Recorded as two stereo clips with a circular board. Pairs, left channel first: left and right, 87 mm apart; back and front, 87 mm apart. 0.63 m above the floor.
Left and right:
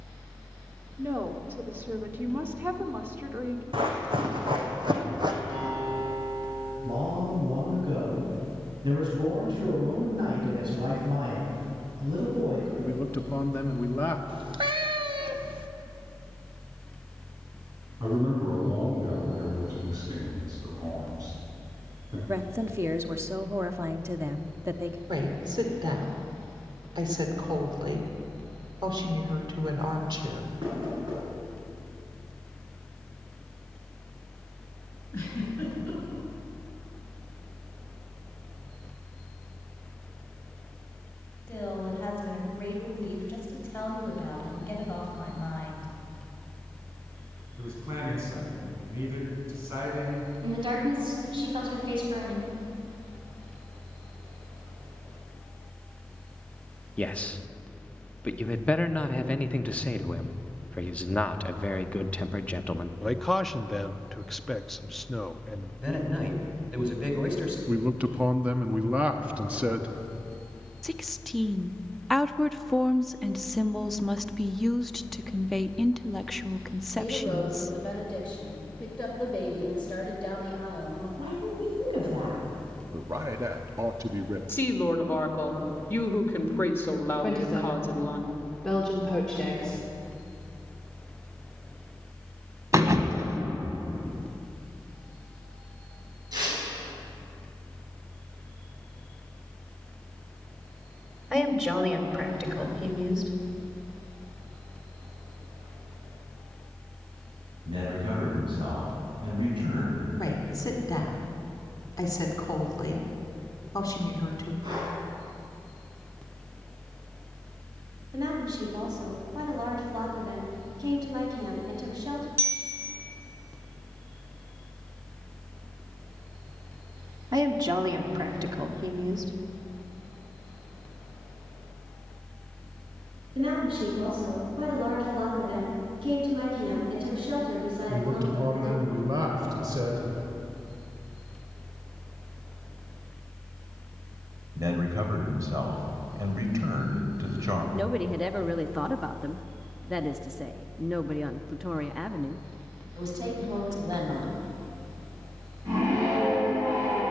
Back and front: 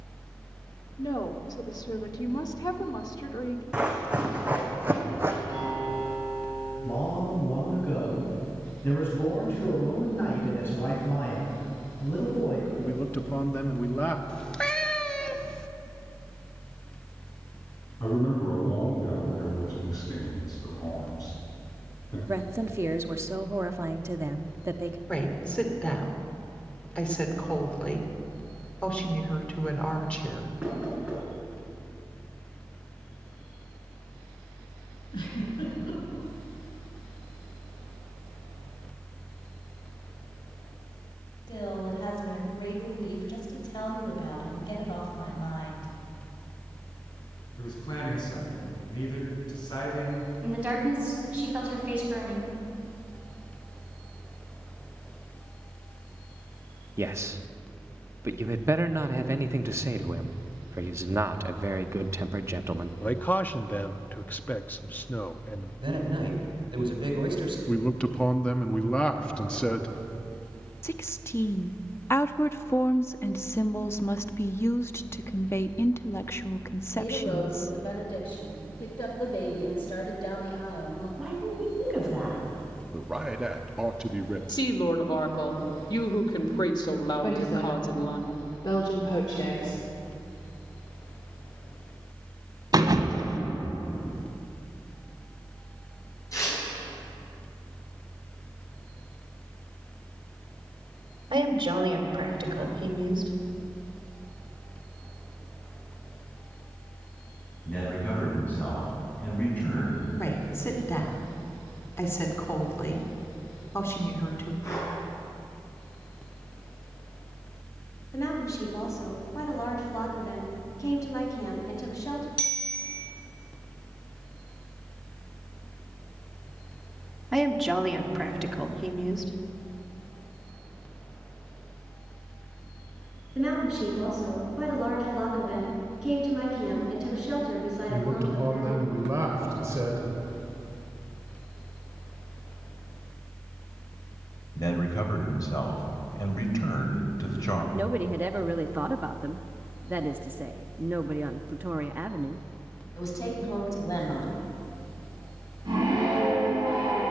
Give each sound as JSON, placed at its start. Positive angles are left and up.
{"t": 1.0, "sound": "a woman speaking", "azimuth_deg": -150, "distance_m": 1.3}
{"t": 3.7, "sound": "running footsteps", "azimuth_deg": -80, "distance_m": 3.0}
{"t": 5.5, "sound": "a guitar", "azimuth_deg": -60, "distance_m": 5.5}
{"t": 6.8, "sound": "a man speaking", "azimuth_deg": -115, "distance_m": 3.5}
{"t": 12.8, "sound": "a man speaking", "azimuth_deg": 135, "distance_m": 0.9}
{"t": 14.3, "sound": "a cat meowing", "azimuth_deg": -100, "distance_m": 0.7}
{"t": 18.0, "sound": "a man speaking", "azimuth_deg": -135, "distance_m": 7.0}
{"t": 22.3, "sound": "a woman speaking", "azimuth_deg": -45, "distance_m": 0.8}
{"t": 25.1, "sound": "a woman speaking", "azimuth_deg": -105, "distance_m": 2.5}
{"t": 30.6, "sound": "knocking", "azimuth_deg": -75, "distance_m": 7.5}
{"t": 35.1, "sound": "a giggle", "azimuth_deg": 160, "distance_m": 5.0}
{"t": 41.5, "sound": "a woman speaking", "azimuth_deg": 160, "distance_m": 4.5}
{"t": 47.6, "sound": "a man speaking", "azimuth_deg": -150, "distance_m": 5.5}
{"t": 50.4, "sound": "a woman speaking", "azimuth_deg": -75, "distance_m": 5.0}
{"t": 57.0, "sound": "a man speaking", "azimuth_deg": 25, "distance_m": 0.7}
{"t": 63.0, "sound": "a man speaking", "azimuth_deg": 175, "distance_m": 0.6}
{"t": 65.8, "sound": "a man speaking", "azimuth_deg": -10, "distance_m": 3.5}
{"t": 67.7, "sound": "a man speaking", "azimuth_deg": -125, "distance_m": 0.9}
{"t": 70.8, "sound": "a woman speaking", "azimuth_deg": 180, "distance_m": 0.6}
{"t": 77.0, "sound": "a woman speaking", "azimuth_deg": 165, "distance_m": 2.5}
{"t": 81.2, "sound": "a woman speaking", "azimuth_deg": -85, "distance_m": 5.5}
{"t": 82.9, "sound": "a man speaking", "azimuth_deg": -75, "distance_m": 0.7}
{"t": 84.5, "sound": "a woman speaking", "azimuth_deg": 150, "distance_m": 1.6}
{"t": 87.2, "sound": "a woman speaking", "azimuth_deg": 170, "distance_m": 1.9}
{"t": 92.7, "sound": "a thud", "azimuth_deg": -40, "distance_m": 1.5}
{"t": 96.3, "sound": "tearing paper", "azimuth_deg": -130, "distance_m": 5.5}
{"t": 101.3, "sound": "a woman speaking", "azimuth_deg": -5, "distance_m": 2.5}
{"t": 107.7, "sound": "a man speaking", "azimuth_deg": -110, "distance_m": 5.0}
{"t": 110.2, "sound": "a woman speaking", "azimuth_deg": 125, "distance_m": 2.0}
{"t": 114.6, "sound": "breathing", "azimuth_deg": -125, "distance_m": 6.5}
{"t": 118.1, "sound": "a woman speaking", "azimuth_deg": -130, "distance_m": 4.0}
{"t": 122.4, "sound": "a bicycle bell", "azimuth_deg": -150, "distance_m": 5.0}
{"t": 127.3, "sound": "a woman speaking", "azimuth_deg": -90, "distance_m": 1.4}
{"t": 133.3, "sound": "a woman speaking", "azimuth_deg": -85, "distance_m": 7.0}
{"t": 137.9, "sound": "a man speaking", "azimuth_deg": -55, "distance_m": 2.5}
{"t": 144.6, "sound": "a man speaking", "azimuth_deg": -135, "distance_m": 2.5}
{"t": 147.7, "sound": "a woman speaking", "azimuth_deg": -10, "distance_m": 0.5}
{"t": 152.9, "sound": "a woman speaking", "azimuth_deg": -130, "distance_m": 4.5}
{"t": 155.7, "sound": "a scream", "azimuth_deg": -40, "distance_m": 7.5}